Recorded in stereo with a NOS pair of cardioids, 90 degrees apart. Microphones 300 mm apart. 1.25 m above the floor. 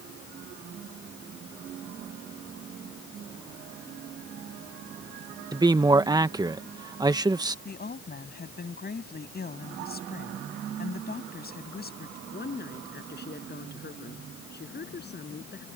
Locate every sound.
5.5 s a man speaking: 15° right
7.7 s a woman speaking: 30° left
12.3 s a woman speaking: 35° left